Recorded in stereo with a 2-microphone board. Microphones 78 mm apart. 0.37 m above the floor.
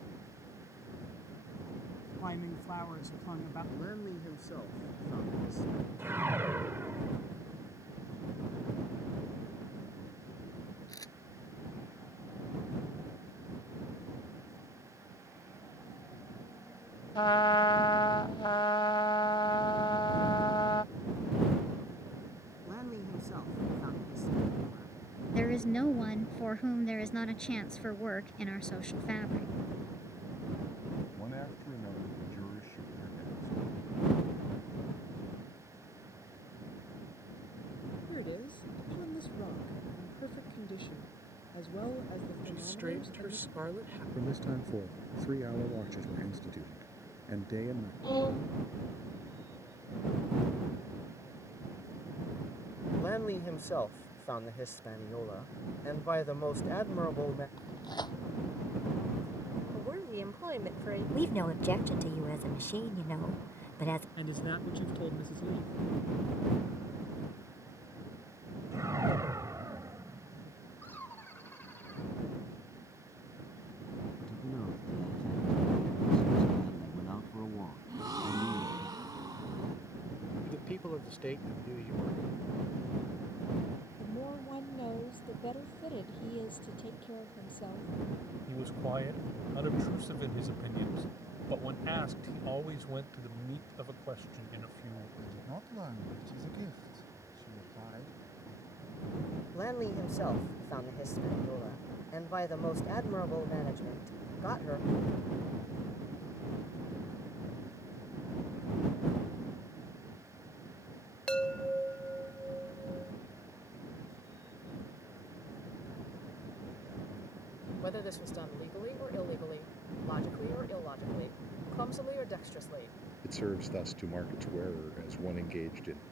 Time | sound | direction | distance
2.2 | a man speaking | 40° left (ahead or behind) | ?
3.7 | a man speaking | 40° left (ahead or behind) | ?
6.0 | a whoosh | 30° right (ahead or behind) | ?
10.9 | a camera shutter | 50° left (ahead or behind) | ?
17.1 | a trumpet | 70° left (ahead or behind) | ?
22.6 | a man speaking | 35° right (ahead or behind) | ?
25.4 | a woman speaking | 10° left (ahead or behind) | ?
31.2 | a man speaking | 35° left (ahead or behind) | ?
38.1 | a woman speaking | 80° left | ?
42.5 | a woman speaking | 25° right (ahead or behind) | ?
44.1 | a man speaking | 45° right (ahead or behind) | ?
48.0 | a violin | 55° left (ahead or behind) | ?
53.0 | a man speaking | 30° left (ahead or behind) | ?
57.6 | tearing paper | 60° left (ahead or behind) | ?
59.7 | a woman speaking | 35° right (ahead or behind) | ?
61.1 | a woman speaking | 25° left (ahead or behind) | ?
64.2 | a man speaking | 80° left | ?
68.7 | a whoosh | 45° right (ahead or behind) | ?
70.8 | laughter | 25° left (ahead or behind) | ?
74.2 | a man speaking | 10° left (ahead or behind) | ?
77.9 | a gasp | 55° right (ahead or behind) | ?
80.5 | a man speaking | 15° left (ahead or behind) | ?
84.0 | a woman speaking | 80° left | ?
88.5 | a man speaking | 50° right (ahead or behind) | ?
95.2 | a woman speaking | 55° right (ahead or behind) | ?
99.5 | a man speaking | 35° left (ahead or behind) | ?
111.3 | a chime | 10° left (ahead or behind) | ?
117.8 | a woman speaking | 45° left (ahead or behind) | ?
123.2 | a man speaking | 5° left (ahead or behind) | ?